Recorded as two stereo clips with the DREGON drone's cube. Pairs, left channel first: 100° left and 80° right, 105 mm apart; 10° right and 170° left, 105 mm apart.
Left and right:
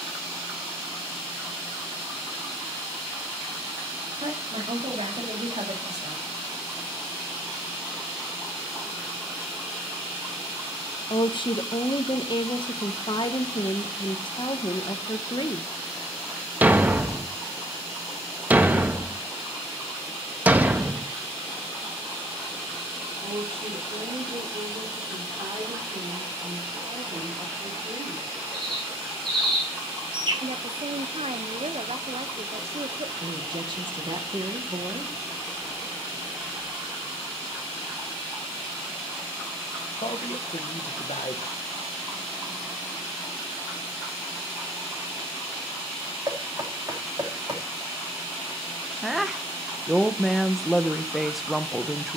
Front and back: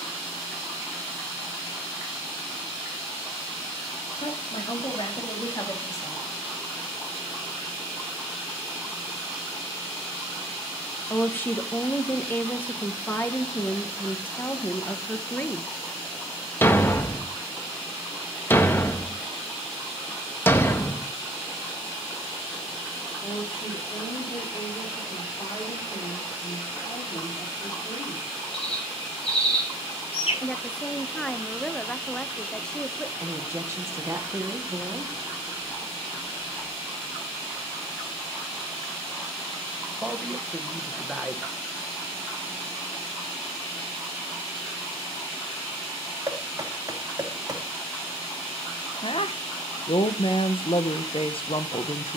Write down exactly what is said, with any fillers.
My uncle rapidly recovered himself. Oh, if she'd only been able to confide in him and tell him of her grief. Oh, if she'd only been able to confide in him and tell him of her grief. And at the same time, Marilla recollected that she had put... Any objections to that theory, boy? Albeit for you to survive. Ah! The old man's leathery face rumpled into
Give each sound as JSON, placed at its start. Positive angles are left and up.
{"t": 4.2, "sound": "a woman speaking", "azimuth_deg": -45, "distance_m": 3.0}
{"t": 11.1, "sound": "a woman speaking", "azimuth_deg": 60, "distance_m": 1.0}
{"t": 16.6, "sound": "a thud", "azimuth_deg": -30, "distance_m": 0.8}
{"t": 23.2, "sound": "a woman speaking", "azimuth_deg": -50, "distance_m": 4.0}
{"t": 28.5, "sound": "a bird", "azimuth_deg": -40, "distance_m": 4.0}
{"t": 30.4, "sound": "a woman speaking", "azimuth_deg": -95, "distance_m": 0.9}
{"t": 33.2, "sound": "a woman speaking", "azimuth_deg": -125, "distance_m": 1.5}
{"t": 40.0, "sound": "a man speaking", "azimuth_deg": 80, "distance_m": 1.3}
{"t": 46.3, "sound": "knocking", "azimuth_deg": -130, "distance_m": 2.5}
{"t": 49.0, "sound": "a woman speaking", "azimuth_deg": 10, "distance_m": 0.8}